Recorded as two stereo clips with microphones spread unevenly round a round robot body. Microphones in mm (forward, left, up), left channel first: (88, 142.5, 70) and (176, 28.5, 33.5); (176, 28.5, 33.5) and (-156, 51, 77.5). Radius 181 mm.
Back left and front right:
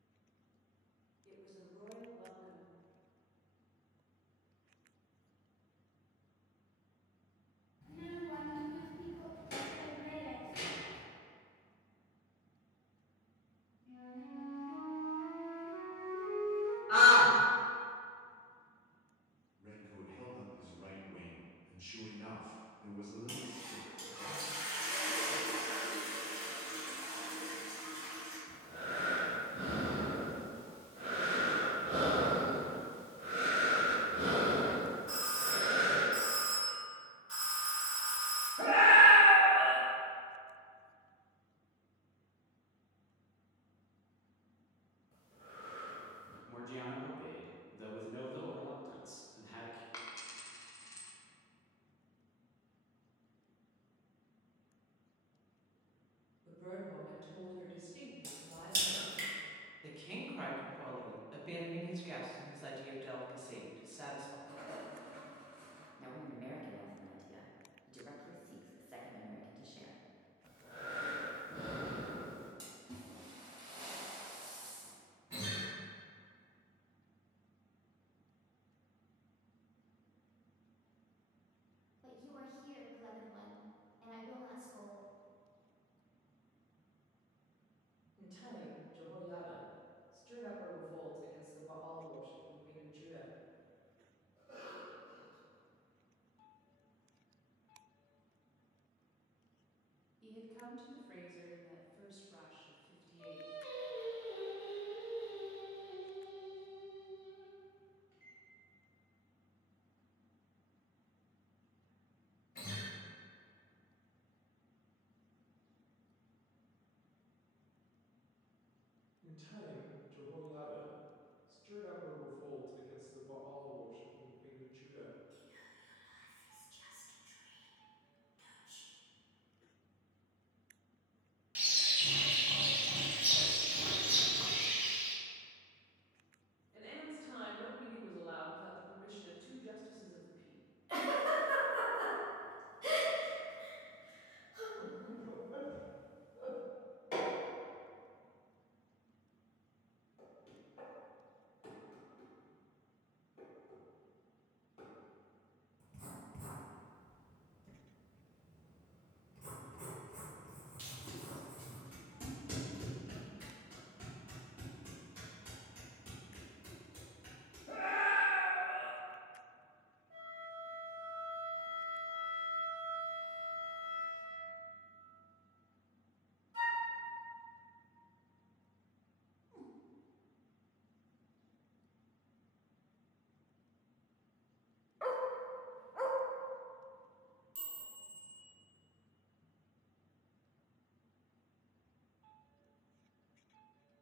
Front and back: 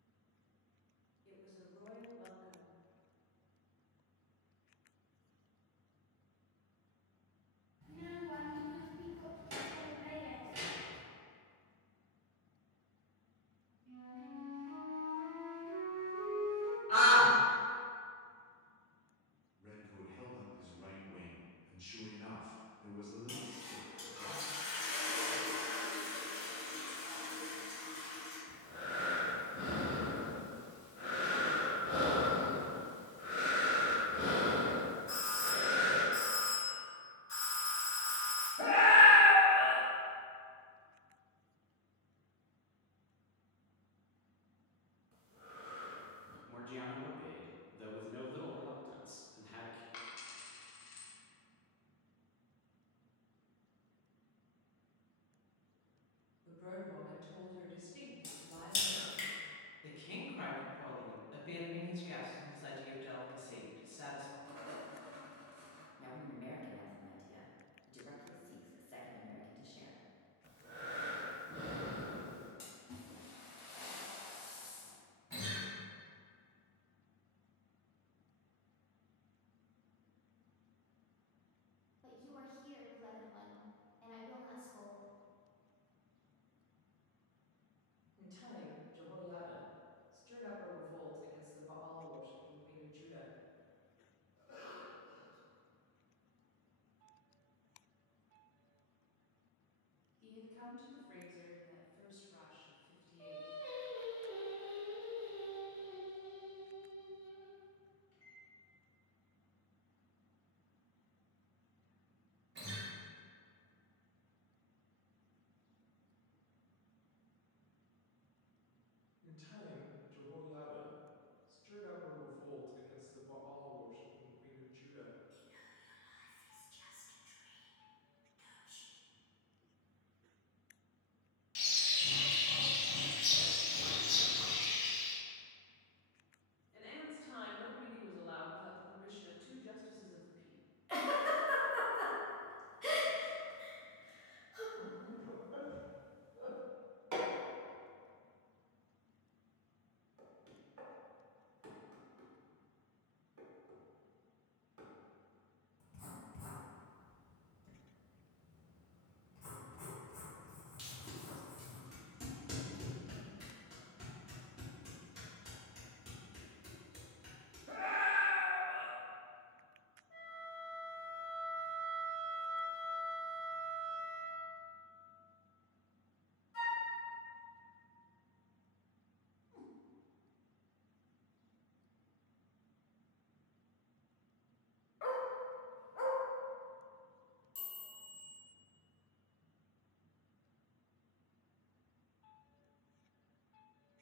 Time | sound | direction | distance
1.2 | a woman speaking | 30° right | 1.2 m
7.8 | a child speaking | 130° left | 1.1 m
13.9 | a flute | 135° left | 0.6 m
16.9 | a scream | 20° left | 1.4 m
19.6 | a man speaking | 75° right | 0.7 m
23.3 | a toilet flushing | 35° left | 1.8 m
28.5 | breathing | 15° right | 1.1 m
35.1 | a doorbell | 10° left | 1.9 m
38.6 | a scream | 15° right | 1.6 m
45.1 | breathing | 130° left | 0.8 m
46.5 | a man speaking | 50° left | 0.7 m
49.9 | a dropped coin | 55° left | 0.5 m
56.5 | a woman speaking | 50° right | 1.2 m
58.2 | a crack | 30° right | 1.2 m
59.8 | a woman speaking | 15° left | 0.9 m
64.5 | writing | 145° right | 0.5 m
66.0 | a man speaking | 15° right | 0.8 m
70.4 | breathing | 175° left | 0.5 m
72.6 | a splash | 5° left | 1.1 m
75.3 | a guitar | 95° right | 1.3 m
82.0 | a woman speaking | 60° right | 0.7 m
88.2 | a woman speaking | 100° right | 1.2 m
94.4 | a cough | 15° left | 1.8 m
100.2 | a woman speaking | straight ahead | 0.9 m
103.2 | singing | 75° left | 0.9 m
108.1 | a microwave | straight ahead | 1.1 m
112.5 | a guitar | 120° left | 0.5 m
119.2 | a woman speaking | 40° right | 1.3 m
125.3 | whispering | 55° left | 1.1 m
131.6 | a bird | 35° left | 0.6 m
136.7 | a woman speaking | 15° right | 1.4 m
140.9 | a giggle | 85° right | 0.6 m
144.8 | laughter | 120° right | 1.4 m
147.1 | hammering | 150° left | 1.1 m
150.2 | knocking | 160° left | 0.6 m
155.8 | writing | 15° right | 1.7 m
160.8 | tape being pulled | 85° right | 1.1 m
167.7 | a scream | 135° left | 0.7 m
170.1 | a flute | 50° right | 0.9 m
176.5 | a flute | 25° right | 1.7 m
179.5 | a cat meowing | 25° left | 1.6 m
185.0 | a dog barking | 45° left | 0.5 m
187.6 | a chime | 70° right | 0.7 m